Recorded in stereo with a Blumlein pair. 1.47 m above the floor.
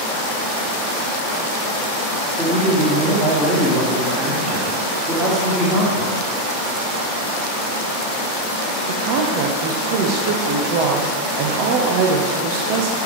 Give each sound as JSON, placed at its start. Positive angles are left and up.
{"t": 2.4, "sound": "a man speaking", "azimuth_deg": -20, "distance_m": 2.0}
{"t": 8.9, "sound": "a woman speaking", "azimuth_deg": -45, "distance_m": 0.7}